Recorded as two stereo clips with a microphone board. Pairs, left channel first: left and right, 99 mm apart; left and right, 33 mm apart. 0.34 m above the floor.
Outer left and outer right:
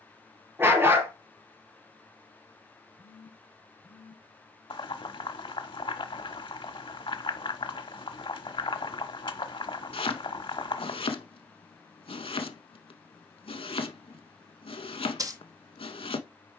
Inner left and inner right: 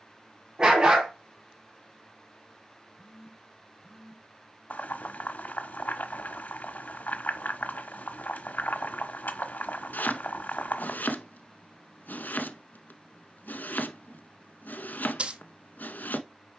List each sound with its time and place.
0.6 s a dog barking: 20° right (ahead or behind), 2.5 m
3.0 s a phone buzzing: 20° right (ahead or behind), 1.1 m
4.7 s boiling: 60° left (ahead or behind), 0.9 m
9.9 s chopping: 70° left (ahead or behind), 0.9 m
15.2 s a dropped coin: 35° right (ahead or behind), 0.7 m